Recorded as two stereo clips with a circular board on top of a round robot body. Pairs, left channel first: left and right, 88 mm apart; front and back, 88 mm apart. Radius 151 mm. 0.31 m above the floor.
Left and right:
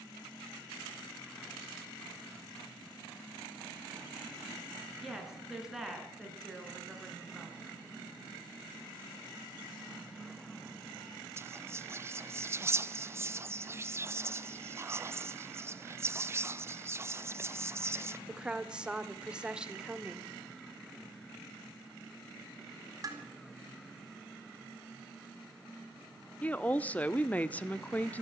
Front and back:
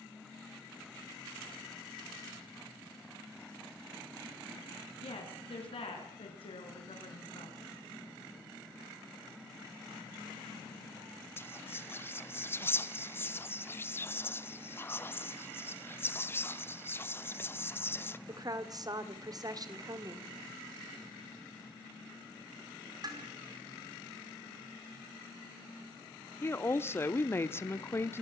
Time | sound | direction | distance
5.0 | a woman speaking | 5° right | 5 m
11.4 | whispering | 50° right | 1.1 m
18.3 | a woman speaking | 165° right | 1.7 m
23.0 | dishes clattering | 140° right | 4 m
26.4 | a woman speaking | 35° left | 1.1 m